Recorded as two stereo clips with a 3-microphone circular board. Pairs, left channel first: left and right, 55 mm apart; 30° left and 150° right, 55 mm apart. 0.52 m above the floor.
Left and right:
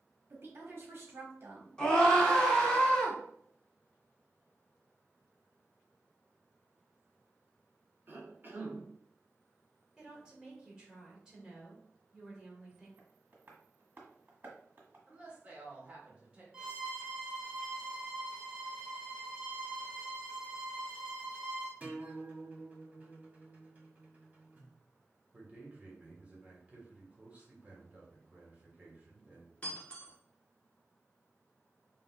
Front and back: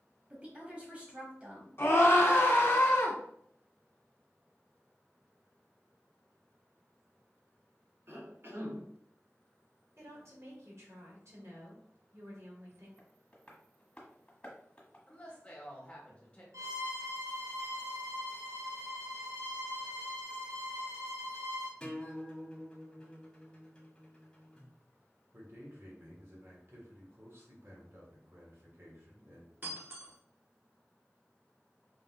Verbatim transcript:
But the others were struck dumb. Ah! It ought to make you try to know you are the only thing. Unless they all happen to take... Where daydreaming is an activity closely bound up in gratification and...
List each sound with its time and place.
0.3 s a woman speaking: 90° right, 1.4 m
1.8 s a scream: 20° left, 1.0 m
8.1 s a cough: 130° right, 1.7 m
10.0 s a woman speaking: 170° right, 2.5 m
13.0 s tapping: 40° right, 1.5 m
15.1 s a woman speaking: 35° right, 1.8 m
16.5 s a violin: 155° right, 1.0 m
21.8 s a guitar: 40° right, 1.9 m
25.3 s a man speaking: 145° right, 1.9 m
29.6 s breaking glass: 155° left, 1.5 m